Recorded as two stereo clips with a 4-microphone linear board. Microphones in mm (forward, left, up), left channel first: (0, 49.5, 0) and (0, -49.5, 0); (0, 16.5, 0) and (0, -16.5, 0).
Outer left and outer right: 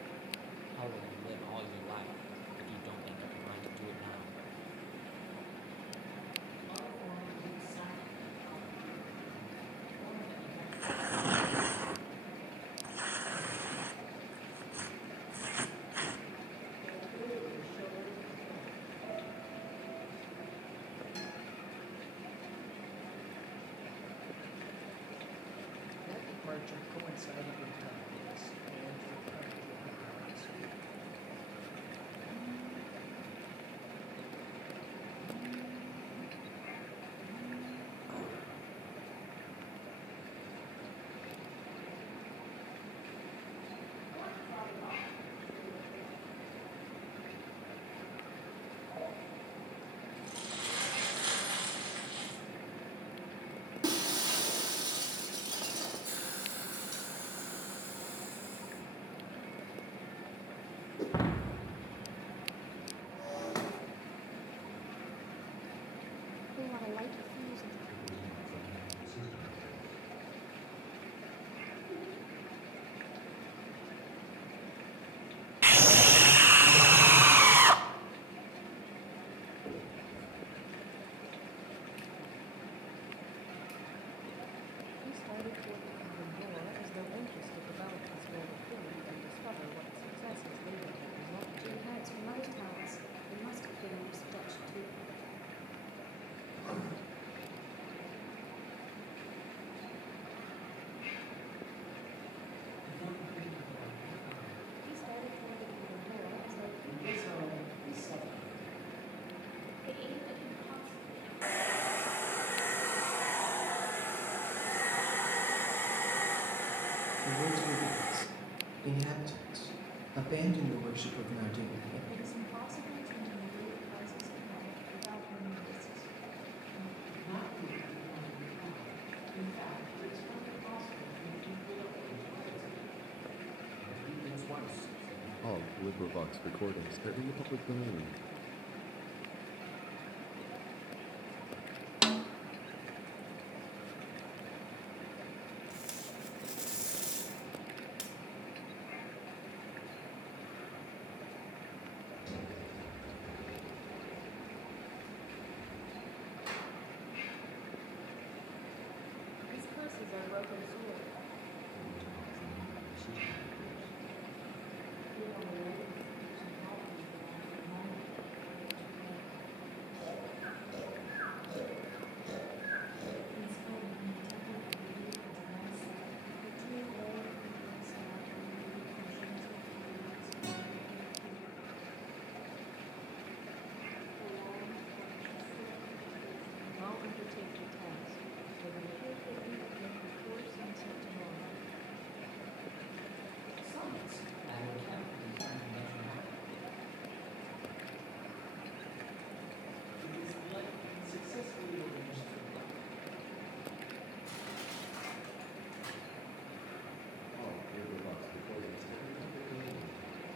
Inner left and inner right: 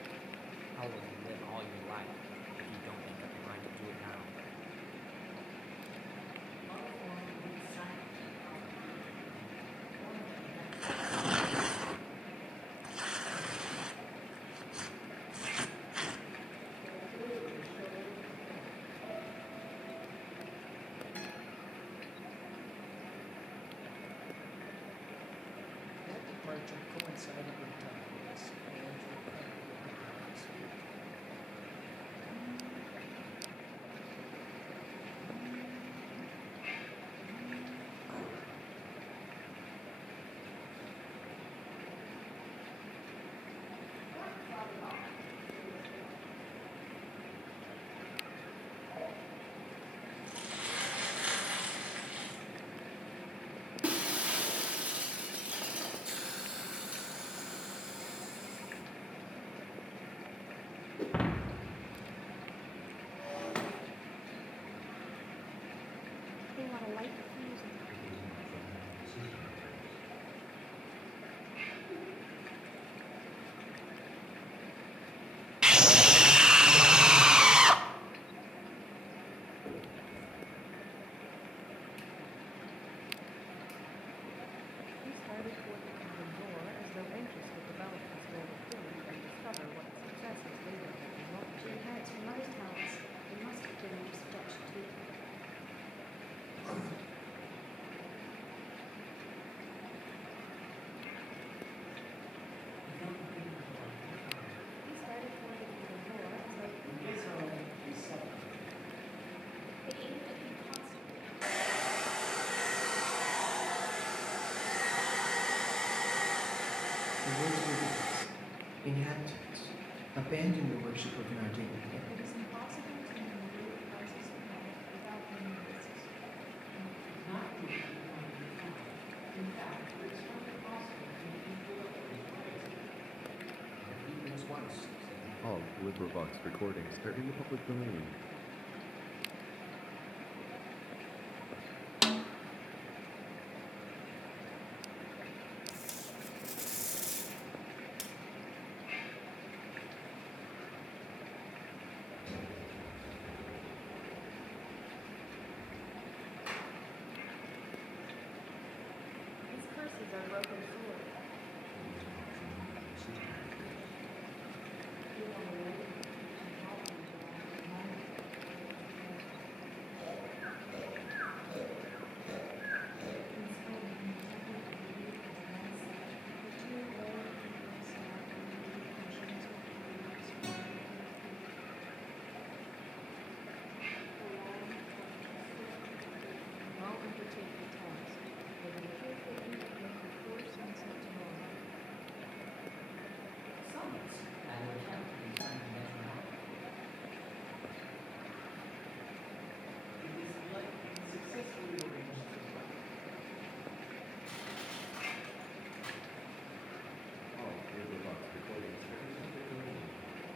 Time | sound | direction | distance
0.7 | a man speaking | 75° right (ahead or behind) | 0.9 m
6.7 | a man speaking | 85° left | 3 m
10.7 | tearing paper | 20° right (ahead or behind) | 0.6 m
16.8 | a woman speaking | 35° left (ahead or behind) | 4.5 m
19.0 | a piano | 70° right (ahead or behind) | 5 m
21.1 | a guitar | 90° left | 4 m
26.1 | a man speaking | 10° right (ahead or behind) | 1.3 m
32.2 | a phone buzzing | 30° right (ahead or behind) | 2.0 m
38.1 | a clink | 40° right (ahead or behind) | 1.9 m
44.1 | a woman speaking | 75° left (ahead or behind) | 3 m
49.0 | crumpling | 50° right (ahead or behind) | 4.5 m
53.8 | breaking glass | 45° right (ahead or behind) | 1.6 m
56.0 | a hiss | 20° right (ahead or behind) | 2.5 m
61.0 | breaking glass | 35° left (ahead or behind) | 0.9 m
66.6 | a woman speaking | 35° right (ahead or behind) | 0.8 m
67.9 | a man speaking | 30° left (ahead or behind) | 5 m
71.9 | a giggle | 75° right (ahead or behind) | 4.5 m
75.6 | a scream | 20° right (ahead or behind) | 0.7 m
79.7 | a finger snap | centre (ahead or behind) | 2.5 m
85.0 | a woman speaking | 50° right (ahead or behind) | 0.7 m
91.6 | a woman speaking | 40° left (ahead or behind) | 1.9 m
96.5 | writing | 10° left (ahead or behind) | 1.5 m
102.8 | a man speaking | 80° left | 4 m
104.9 | a woman speaking | 75° right (ahead or behind) | 1.3 m
106.8 | a man speaking | 30° right (ahead or behind) | 2.5 m
109.9 | a woman speaking | 10° right (ahead or behind) | 2.5 m
111.4 | a hair dryer | 20° left (ahead or behind) | 0.7 m
117.2 | a man speaking | 50° right (ahead or behind) | 2 m
122.1 | a woman speaking | 30° right (ahead or behind) | 1.8 m
127.1 | a woman speaking | 45° left (ahead or behind) | 3 m
131.7 | a man speaking | 35° right (ahead or behind) | 4 m
133.8 | a man speaking | 25° right (ahead or behind) | 2.0 m
135.4 | a man speaking | 55° left (ahead or behind) | 0.5 m
142.0 | a snare drum | 10° right (ahead or behind) | 0.5 m
145.7 | tape being pulled | 5° right (ahead or behind) | 1.5 m
152.1 | a sliding door | 40° left (ahead or behind) | 5 m
156.5 | a clap | 55° right (ahead or behind) | 4.5 m
159.5 | a woman speaking | 70° right (ahead or behind) | 1.5 m
161.7 | a man speaking | 5° left (ahead or behind) | 1.9 m
165.1 | a woman speaking | 55° right (ahead or behind) | 3 m
169.9 | snoring | 45° right (ahead or behind) | 2.5 m
173.3 | a woman speaking | 50° left (ahead or behind) | 3.5 m
176.4 | a woman speaking | 25° left (ahead or behind) | 1.8 m
180.4 | a guitar | 30° left (ahead or behind) | 6 m
184.2 | a woman speaking | 85° left | 4.5 m
186.8 | a woman speaking | centre (ahead or behind) | 0.9 m
193.6 | a man speaking | 70° right (ahead or behind) | 4 m
195.4 | a guitar | 75° left (ahead or behind) | 1.8 m
200.0 | a man speaking | 60° left (ahead or behind) | 3.5 m
204.2 | crushing | 30° left (ahead or behind) | 5 m
207.4 | a man speaking | 85° left | 1.8 m